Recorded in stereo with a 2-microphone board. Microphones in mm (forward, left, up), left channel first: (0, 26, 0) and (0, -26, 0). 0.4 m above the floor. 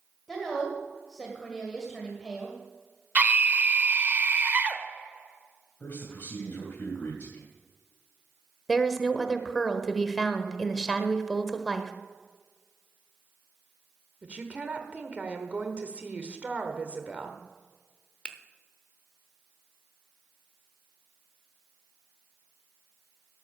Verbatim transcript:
"Dunno," said Cornelius, turning pale. Where's the proceedings were you agreed to? There is no other pearl to be found in the shadowy folds of life. But you cannot think I am going to see you starve, Isabel.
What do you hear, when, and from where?
0.3 s a woman speaking: 5° left (ahead or behind), 2 m
3.1 s a scream: 35° right (ahead or behind), 1.0 m
5.8 s a man speaking: 45° left (ahead or behind), 3 m
8.7 s a woman speaking: 5° left (ahead or behind), 1.2 m
14.2 s a woman speaking: 30° right (ahead or behind), 1.4 m
18.2 s a finger snap: 20° left (ahead or behind), 0.9 m